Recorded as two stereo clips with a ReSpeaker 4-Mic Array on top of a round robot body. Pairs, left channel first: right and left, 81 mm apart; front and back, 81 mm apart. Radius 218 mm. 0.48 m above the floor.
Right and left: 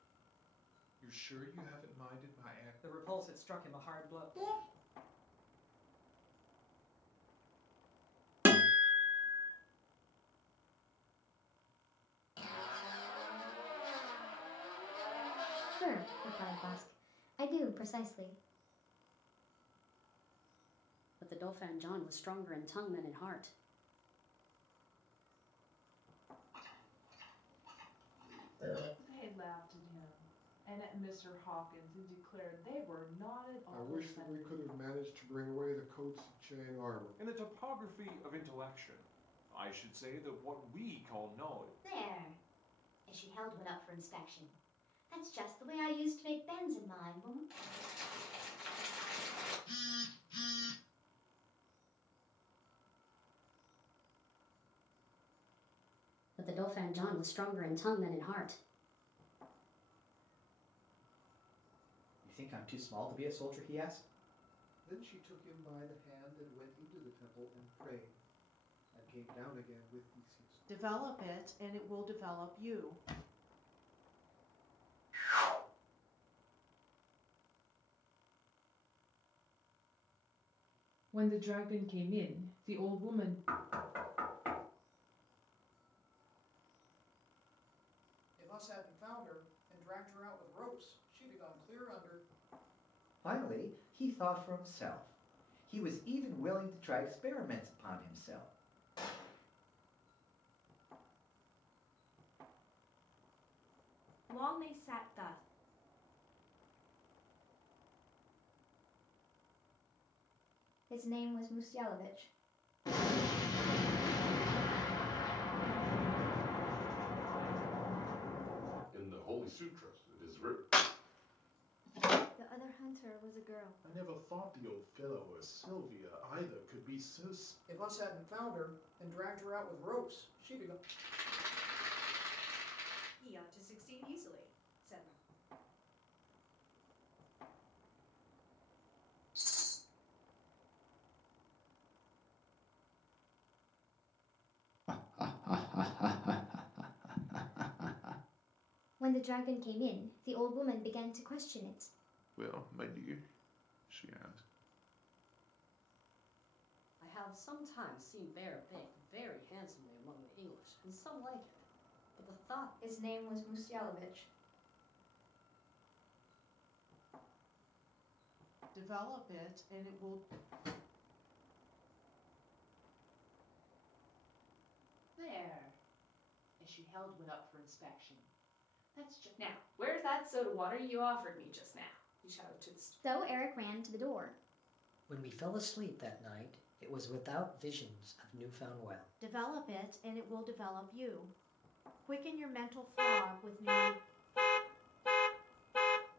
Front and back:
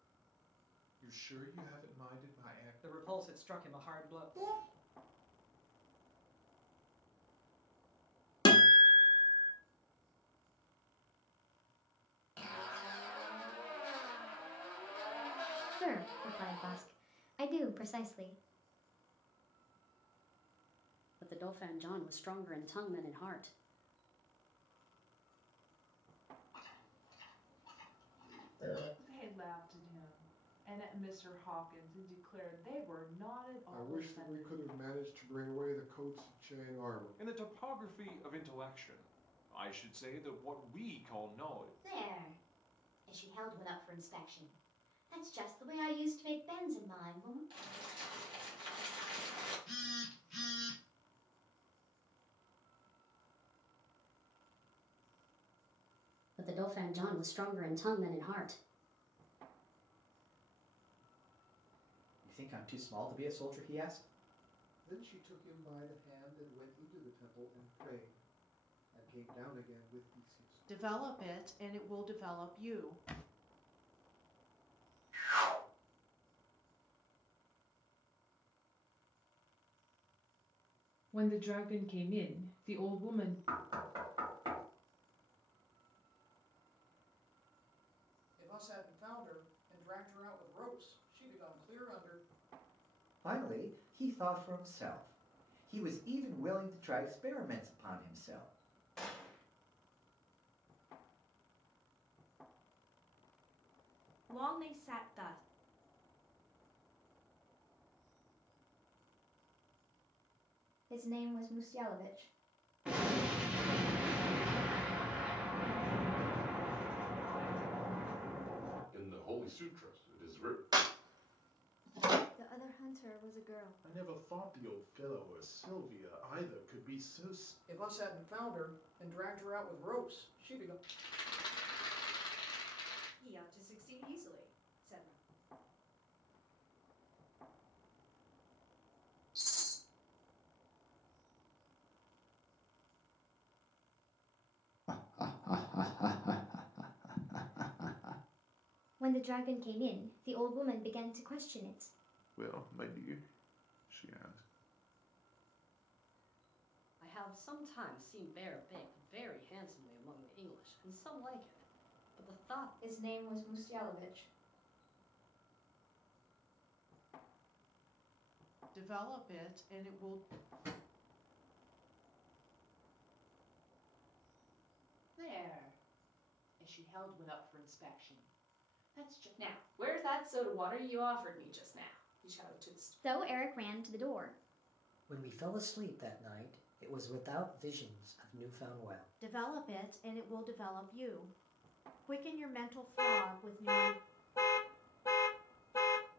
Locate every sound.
1.0 s a man speaking: 165° left, 1.1 m
2.8 s a man speaking: 115° right, 1.0 m
4.3 s a child speaking: 160° left, 0.6 m
8.4 s a guitar: 25° left, 0.5 m
12.4 s a zipper: 75° right, 1.0 m
15.8 s a woman speaking: 95° right, 0.9 m
21.2 s a woman speaking: 50° right, 0.8 m
26.5 s chewing: 40° left, 0.7 m
29.0 s a woman speaking: 95° right, 1.8 m
33.7 s a man speaking: 145° left, 1.2 m
37.2 s a man speaking: 70° left, 1.0 m
41.8 s a woman speaking: 160° right, 1.7 m
47.5 s crumpling: 170° left, 1.6 m
49.7 s a phone buzzing: 90° right, 0.6 m
56.4 s a woman speaking: 145° right, 0.9 m
62.2 s a man speaking: 150° left, 1.0 m
64.8 s a man speaking: 175° left, 1.3 m
70.7 s a woman speaking: 110° left, 0.9 m
73.1 s a camera shutter: 75° right, 0.6 m
75.1 s a whoosh: 130° left, 2 m
81.1 s a woman speaking: 70° left, 0.8 m
83.5 s knocking: 160° left, 2 m
88.4 s a woman speaking: straight behind, 2.5 m
93.2 s a man speaking: 150° right, 1.4 m
99.0 s a gunshot: 80° right, 1.0 m
104.3 s a woman speaking: 95° right, 1.0 m
110.9 s a woman speaking: 145° right, 1.2 m
112.8 s an explosion: 105° right, 1.1 m
118.9 s a man speaking: 130° left, 2.0 m
120.7 s a crack: 165° right, 0.9 m
122.4 s a woman speaking: 40° right, 0.8 m
123.8 s a man speaking: 130° left, 1.0 m
127.7 s a woman speaking: 115° left, 1.4 m
130.8 s a rattle: 30° left, 0.6 m
133.2 s a woman speaking: 175° left, 1.8 m
139.3 s a rattle: 150° left, 1.1 m
144.9 s laughter: 10° left, 0.7 m
149.0 s a woman speaking: 125° right, 0.9 m
152.4 s a man speaking: 20° left, 0.7 m
157.0 s a man speaking: 70° right, 0.9 m
162.8 s a woman speaking: straight behind, 2 m
168.8 s a woman speaking: 105° left, 0.9 m
170.3 s a drawer: 125° left, 1.8 m
175.2 s a woman speaking: 130° left, 1.2 m
179.4 s a woman speaking: 155° right, 1.4 m
183.0 s a woman speaking: 115° left, 0.8 m
185.1 s a man speaking: 175° right, 1.0 m
189.2 s a woman speaking: 45° left, 0.8 m
193.0 s an alarm: 20° right, 0.5 m